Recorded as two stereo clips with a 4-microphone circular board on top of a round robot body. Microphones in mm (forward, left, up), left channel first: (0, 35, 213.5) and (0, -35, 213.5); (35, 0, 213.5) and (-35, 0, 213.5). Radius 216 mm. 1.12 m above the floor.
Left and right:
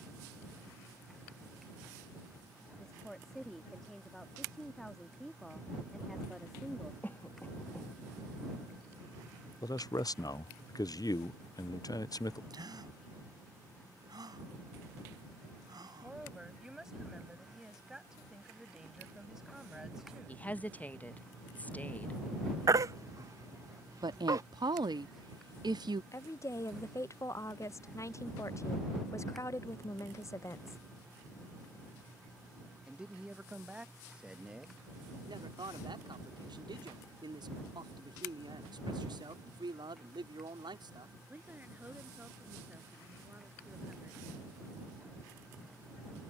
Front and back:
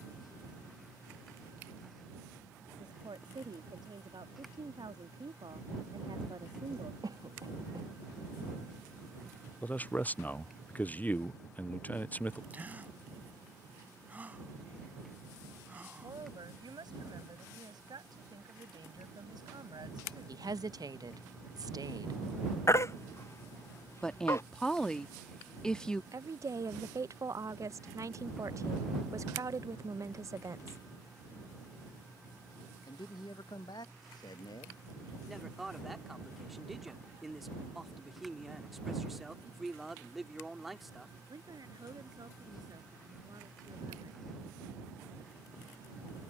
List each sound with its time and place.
2.8 s a woman speaking: 175° left
7.0 s a cough: 155° left
9.6 s a man speaking: 65° left
12.5 s a gasp: 110° right
16.0 s a woman speaking: 170° right
20.3 s a woman speaking: 160° left
22.7 s a baby crying: 50° right
24.0 s a woman speaking: 80° right
26.1 s a woman speaking: 135° left
32.9 s a man speaking: 10° right
35.3 s a man speaking: 90° right
41.3 s a woman speaking: 155° right